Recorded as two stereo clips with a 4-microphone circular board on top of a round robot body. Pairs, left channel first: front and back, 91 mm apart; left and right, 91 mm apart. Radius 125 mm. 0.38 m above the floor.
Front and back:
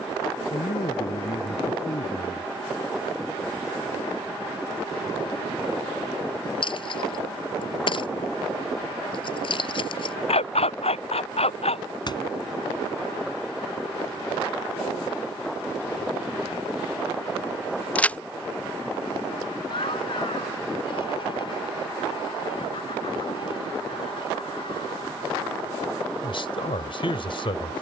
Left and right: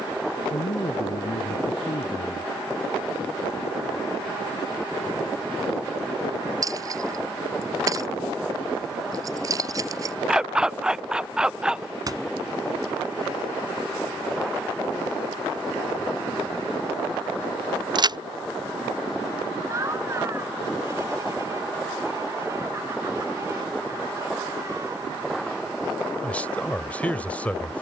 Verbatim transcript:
Comunque mi ha capito. Stars. Here's a second.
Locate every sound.
0.5 s a man speaking: 45° left
6.6 s a dropped coin: 35° right
10.3 s a dog barking: 5° right
12.1 s a door slam: 40° right
17.9 s a crack: 70° right
19.7 s laughter: 30° right
26.2 s a man speaking: 15° left